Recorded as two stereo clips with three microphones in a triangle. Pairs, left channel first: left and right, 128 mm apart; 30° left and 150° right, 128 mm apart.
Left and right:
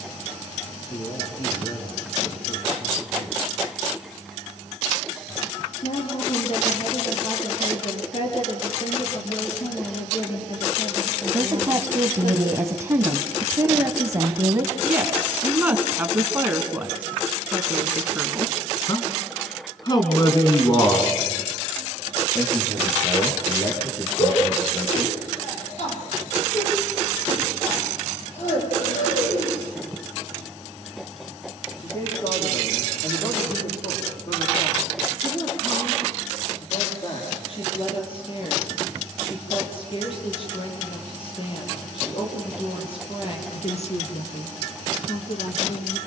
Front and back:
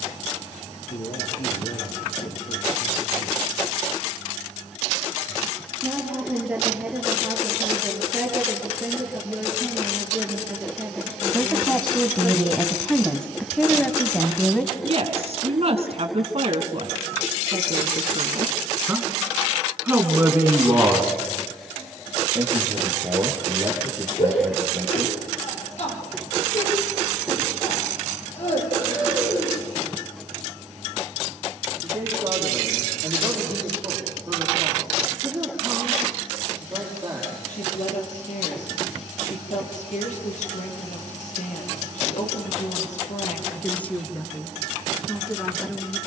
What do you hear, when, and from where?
0.9 s a man speaking: 50° left, 3.5 m
5.8 s a woman speaking: 130° left, 4.5 m
11.3 s a woman speaking: 50° right, 1.1 m
14.8 s a woman speaking: 165° right, 2.5 m
18.9 s a man speaking: 140° left, 3 m
22.4 s a man speaking: 145° left, 4.5 m
24.2 s a shout: 60° left, 9.5 m
28.7 s breathing: 95° left, 8 m
31.8 s a man speaking: 140° left, 7.5 m
37.5 s a woman speaking: 45° left, 6 m
43.5 s a woman speaking: 105° left, 2 m